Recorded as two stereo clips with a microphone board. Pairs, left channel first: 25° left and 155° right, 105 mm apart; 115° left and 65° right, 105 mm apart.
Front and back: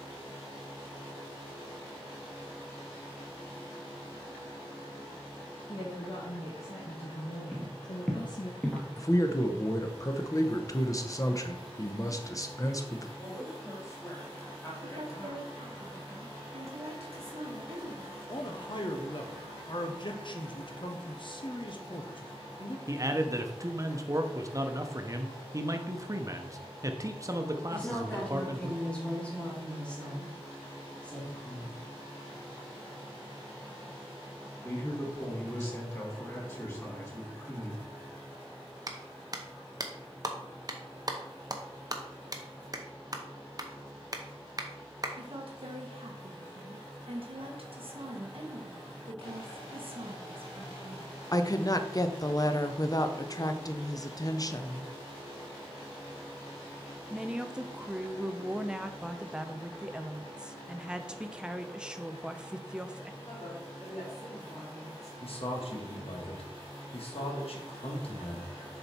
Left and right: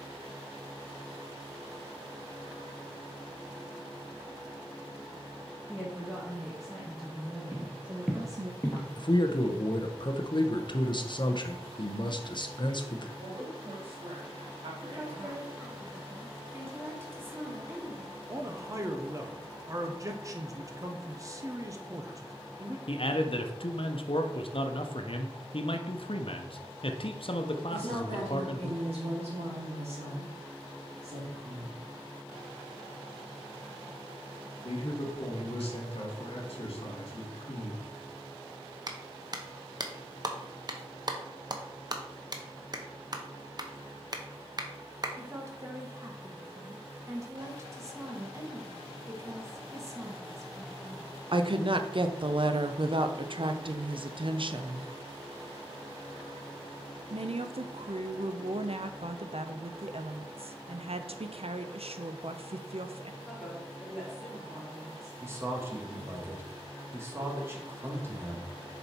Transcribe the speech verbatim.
If we are to avoid a perfectly gratuitous assumption, we must dispense with it. On a higher level are objections which come from serious pointers. He added that if two men's work was not enough for him, he might do three men's and teach some of the classes in the department. We hear the poem was sent out for exercise with the Queen. He felt very happy and he liked to song anyway because the song was fun. I could not get the letter without attracting his attention. Many of the crew were worn out by the battle with the elements and had to be carried ashore by fifty of them. He saw she was divided. He saw that she clung to him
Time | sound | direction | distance
5.7 | a woman speaking | 30° left | 1.9 m
7.5 | footsteps | 55° right | 1.5 m
9.0 | a man speaking | 75° left | 0.7 m
13.2 | a woman speaking | 40° right | 2.5 m
14.8 | a woman speaking | 135° right | 1.9 m
18.3 | a man speaking | 10° right | 0.9 m
22.9 | a man speaking | 145° left | 0.7 m
27.7 | a woman speaking | 55° right | 2.5 m
34.6 | a man speaking | 85° left | 2.5 m
38.9 | a clap | 110° right | 0.8 m
45.2 | a woman speaking | 130° right | 1.4 m
51.3 | a woman speaking | 30° right | 0.6 m
57.1 | a woman speaking | 75° right | 0.6 m
63.2 | a woman speaking | 20° left | 3 m
65.2 | a man speaking | straight ahead | 1.5 m